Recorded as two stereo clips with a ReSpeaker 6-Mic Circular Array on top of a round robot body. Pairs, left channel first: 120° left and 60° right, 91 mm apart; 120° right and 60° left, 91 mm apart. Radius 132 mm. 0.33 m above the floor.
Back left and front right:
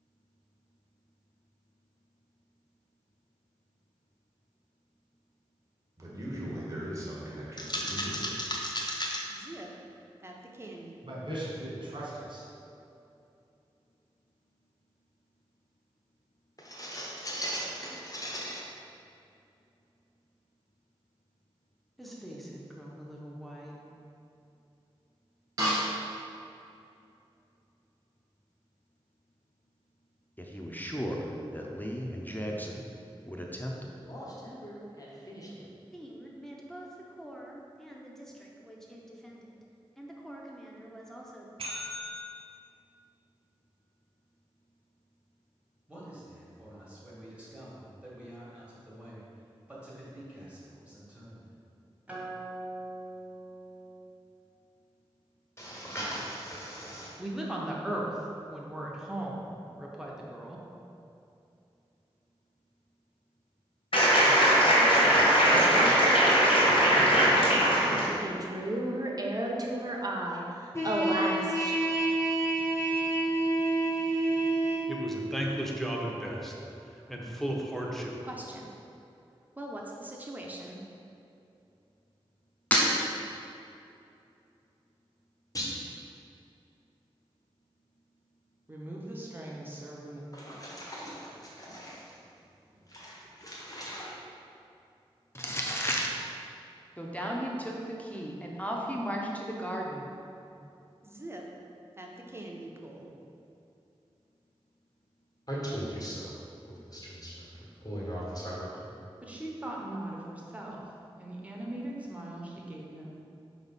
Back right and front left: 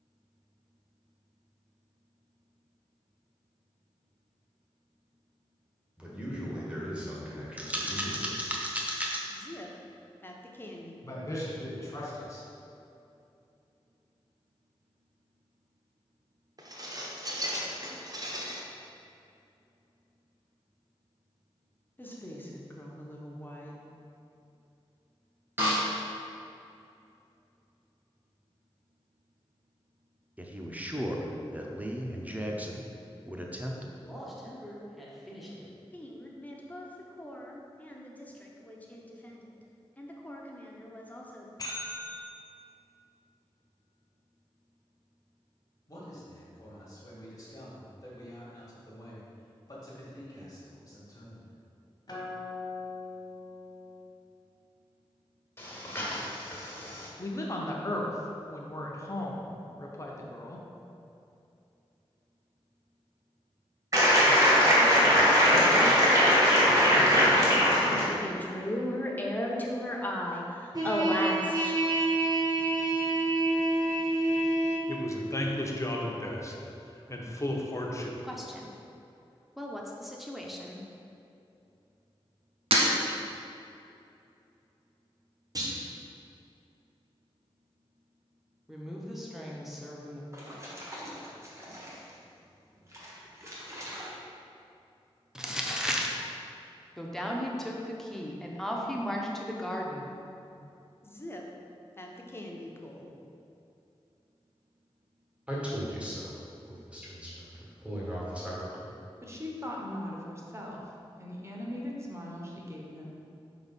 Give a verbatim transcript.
But usually there is some connection statistically. But Bishop didn't trust us. His face had grown a little white. Yet he was sure that Lee and Jackson would attempt it. Third meant both the Corps and the district which it defended, and the Corps commander was also... What is left for us when we discover that we are out of the way, but to bethink ourselves and turn? We live on the earth when we're at home, replied the girl. He drew her arrow to her eye. Alas! It was a thankless job at best, and full of hardship. Question. Well, what's the situation? Remove the string and serve in the... So down he took the key, and off he marched to the garden. Zip at the candy pull. I told you so, quoth Mister Inspector, pulling her off the cider barrel. But she thought more out of herself, and the animated smile she gave him.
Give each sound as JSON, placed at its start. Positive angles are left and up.
{"t": 6.0, "sound": "a man speaking", "azimuth_deg": -15, "distance_m": 1.8}
{"t": 7.6, "sound": "a rattle", "azimuth_deg": 130, "distance_m": 0.9}
{"t": 9.3, "sound": "a woman speaking", "azimuth_deg": -80, "distance_m": 0.9}
{"t": 11.0, "sound": "a man speaking", "azimuth_deg": -65, "distance_m": 2.0}
{"t": 16.6, "sound": "dishes clattering", "azimuth_deg": 85, "distance_m": 1.0}
{"t": 22.0, "sound": "a woman speaking", "azimuth_deg": -150, "distance_m": 1.2}
{"t": 25.6, "sound": "a snare drum", "azimuth_deg": -10, "distance_m": 2.0}
{"t": 30.4, "sound": "a man speaking", "azimuth_deg": 100, "distance_m": 0.8}
{"t": 34.0, "sound": "a man speaking", "azimuth_deg": 150, "distance_m": 1.6}
{"t": 35.9, "sound": "a woman speaking", "azimuth_deg": -160, "distance_m": 0.9}
{"t": 41.6, "sound": "a bell", "azimuth_deg": -70, "distance_m": 1.0}
{"t": 45.9, "sound": "a man speaking", "azimuth_deg": -130, "distance_m": 1.8}
{"t": 52.1, "sound": "a guitar", "azimuth_deg": -130, "distance_m": 1.8}
{"t": 55.6, "sound": "breathing", "azimuth_deg": 180, "distance_m": 1.6}
{"t": 57.2, "sound": "a woman speaking", "azimuth_deg": -140, "distance_m": 0.9}
{"t": 63.9, "sound": "a clap", "azimuth_deg": 110, "distance_m": 2.0}
{"t": 68.2, "sound": "a woman speaking", "azimuth_deg": -60, "distance_m": 1.1}
{"t": 70.7, "sound": "a trumpet", "azimuth_deg": 75, "distance_m": 1.5}
{"t": 74.9, "sound": "a man speaking", "azimuth_deg": -155, "distance_m": 1.0}
{"t": 78.2, "sound": "a woman speaking", "azimuth_deg": -25, "distance_m": 0.8}
{"t": 82.7, "sound": "breaking glass", "azimuth_deg": 45, "distance_m": 0.9}
{"t": 85.5, "sound": "a clunk", "azimuth_deg": 85, "distance_m": 1.3}
{"t": 88.7, "sound": "a woman speaking", "azimuth_deg": -25, "distance_m": 1.1}
{"t": 90.3, "sound": "a splash", "azimuth_deg": 100, "distance_m": 1.5}
{"t": 95.3, "sound": "crumpling", "azimuth_deg": 135, "distance_m": 0.9}
{"t": 97.0, "sound": "a woman speaking", "azimuth_deg": 160, "distance_m": 1.0}
{"t": 101.0, "sound": "a woman speaking", "azimuth_deg": -90, "distance_m": 0.9}
{"t": 105.5, "sound": "a man speaking", "azimuth_deg": 130, "distance_m": 2.0}
{"t": 109.2, "sound": "a woman speaking", "azimuth_deg": 10, "distance_m": 1.1}